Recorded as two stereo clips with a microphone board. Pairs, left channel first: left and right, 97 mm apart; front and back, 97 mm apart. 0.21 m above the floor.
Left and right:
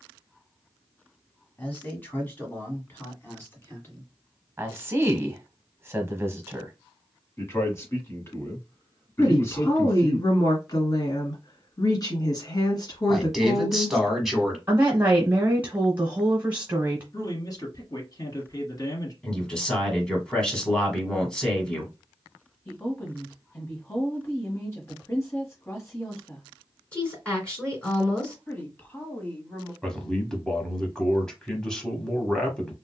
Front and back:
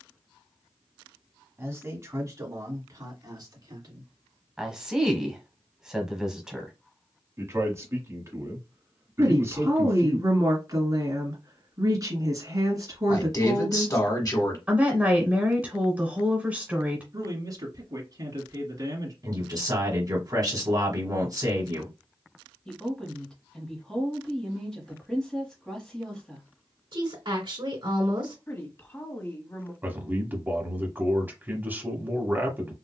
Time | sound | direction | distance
1.6 | a man speaking | 145° left | 1.5 m
4.6 | a woman speaking | 105° right | 1.0 m
7.4 | a man speaking | 140° left | 1.4 m
9.2 | a woman speaking | 135° left | 2 m
13.1 | a man speaking | 5° right | 1.3 m
14.7 | a woman speaking | 135° right | 1.0 m
17.1 | a man speaking | 135° left | 2 m
19.2 | a man speaking | 170° left | 1.6 m
22.6 | a woman speaking | 80° left | 1.3 m
26.9 | a woman speaking | 160° left | 2.5 m
28.5 | a woman speaking | 35° left | 1.3 m
29.8 | a man speaking | 160° left | 1.0 m